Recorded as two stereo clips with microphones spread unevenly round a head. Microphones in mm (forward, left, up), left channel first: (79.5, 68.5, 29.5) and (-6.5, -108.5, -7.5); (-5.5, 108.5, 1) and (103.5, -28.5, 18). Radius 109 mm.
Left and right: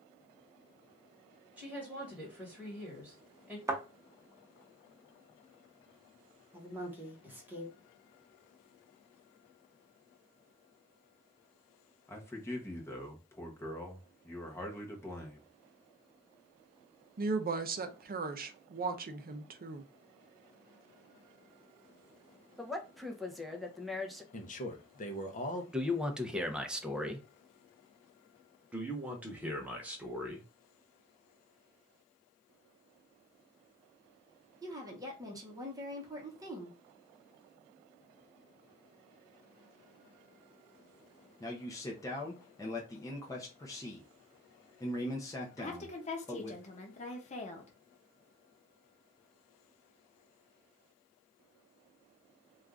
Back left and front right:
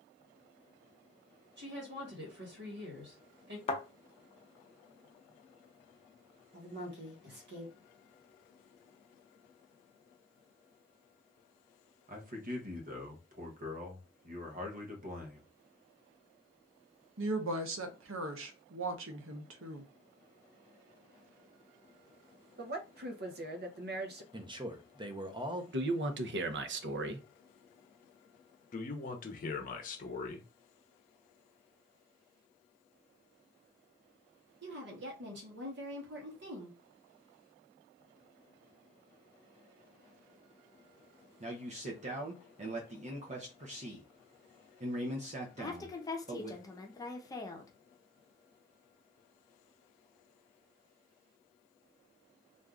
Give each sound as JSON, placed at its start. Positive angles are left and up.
{"t": 1.6, "sound": "a woman speaking", "azimuth_deg": -40, "distance_m": 1.4}
{"t": 3.7, "sound": "a thud", "azimuth_deg": 160, "distance_m": 0.5}
{"t": 6.5, "sound": "a woman speaking", "azimuth_deg": -40, "distance_m": 1.3}
{"t": 12.1, "sound": "a man speaking", "azimuth_deg": -20, "distance_m": 0.9}
{"t": 17.2, "sound": "a woman speaking", "azimuth_deg": -75, "distance_m": 0.5}
{"t": 22.6, "sound": "a woman speaking", "azimuth_deg": -30, "distance_m": 0.7}
{"t": 24.3, "sound": "a man speaking", "azimuth_deg": 10, "distance_m": 0.7}
{"t": 25.7, "sound": "a man speaking", "azimuth_deg": -30, "distance_m": 0.6}
{"t": 28.7, "sound": "a man speaking", "azimuth_deg": 165, "distance_m": 0.6}
{"t": 34.6, "sound": "a woman speaking", "azimuth_deg": -50, "distance_m": 1.0}
{"t": 41.4, "sound": "a man speaking", "azimuth_deg": -15, "distance_m": 0.7}
{"t": 45.6, "sound": "a woman speaking", "azimuth_deg": 100, "distance_m": 0.7}